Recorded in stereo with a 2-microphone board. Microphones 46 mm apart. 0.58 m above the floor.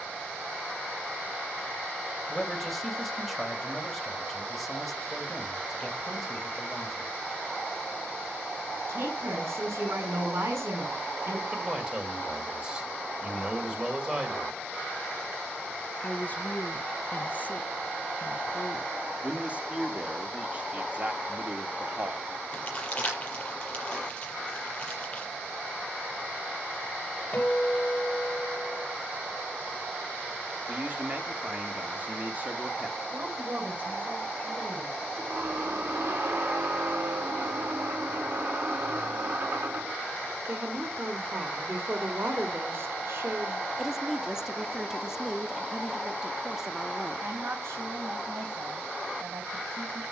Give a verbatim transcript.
However, Josephus contrived another stratagem besides the foregoing to get points with what they wanted. Take her, since you are no wiser. And what do I tell you all this? You know it as well as I do. I was weary and sick and cold. When the spear-bearer reached the exact middle of the hall, we used a magnifying glass and made several tests. Don't worry, Teacher. Later. They had not gone far before the water disc showed... It is needless to refer to the smooth and uninterrupted course of our road. I'm not sure enough myself that I could keep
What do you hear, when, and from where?
2.3 s a man speaking: centre (ahead or behind), 2.5 m
8.9 s a woman speaking: 65° right (ahead or behind), 5.5 m
11.5 s a man speaking: 20° right (ahead or behind), 3 m
16.0 s a woman speaking: 40° left (ahead or behind), 1.0 m
19.2 s a man speaking: 30° right (ahead or behind), 1.4 m
22.5 s crumpling: 20° left (ahead or behind), 6 m
27.3 s a guitar: 35° left (ahead or behind), 2.5 m
30.7 s a man speaking: 40° right (ahead or behind), 1.4 m
33.1 s a woman speaking: 40° right (ahead or behind), 3.5 m
35.2 s a squeak: 55° right (ahead or behind), 1.1 m
40.5 s a woman speaking: 60° right (ahead or behind), 1.7 m
43.8 s a woman speaking: 10° right (ahead or behind), 1.3 m
47.2 s a woman speaking: 70° right (ahead or behind), 3.5 m